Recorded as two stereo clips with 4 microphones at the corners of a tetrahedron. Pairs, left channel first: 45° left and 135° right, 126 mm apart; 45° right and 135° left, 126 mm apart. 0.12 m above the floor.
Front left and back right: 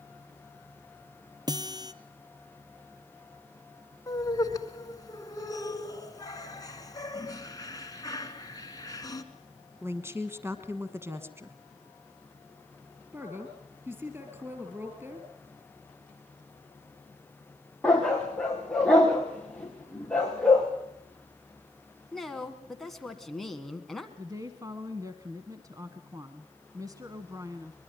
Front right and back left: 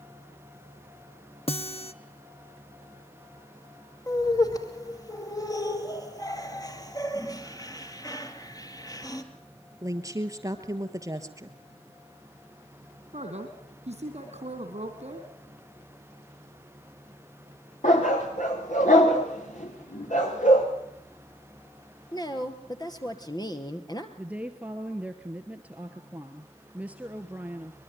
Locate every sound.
1.5 s a guitar: 80° right, 0.8 m
4.1 s laughter: straight ahead, 2 m
9.8 s a woman speaking: 170° left, 1.4 m
13.1 s a man speaking: 155° left, 3.5 m
17.8 s a dog barking: 40° right, 5 m
22.1 s a woman speaking: 40° right, 1.8 m
24.2 s a woman speaking: 160° right, 1.2 m